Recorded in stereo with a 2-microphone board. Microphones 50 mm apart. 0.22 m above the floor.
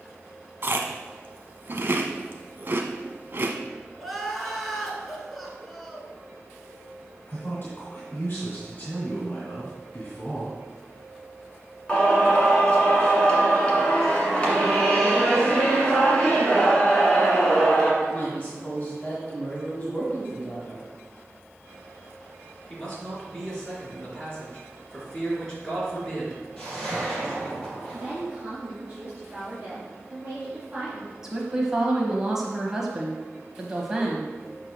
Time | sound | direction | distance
0.6 | chewing | 50° right (ahead or behind) | 0.6 m
4.0 | crying | centre (ahead or behind) | 1.4 m
7.3 | a man speaking | 35° left (ahead or behind) | 2.5 m
11.9 | singing | 20° left (ahead or behind) | 1.7 m
18.0 | a woman speaking | 30° left (ahead or behind) | 1.7 m
22.7 | a man speaking | 10° left (ahead or behind) | 3 m
26.6 | a whoosh | 15° left (ahead or behind) | 2 m
27.9 | a woman speaking | 10° right (ahead or behind) | 2.5 m
31.2 | a woman speaking | 10° right (ahead or behind) | 1.3 m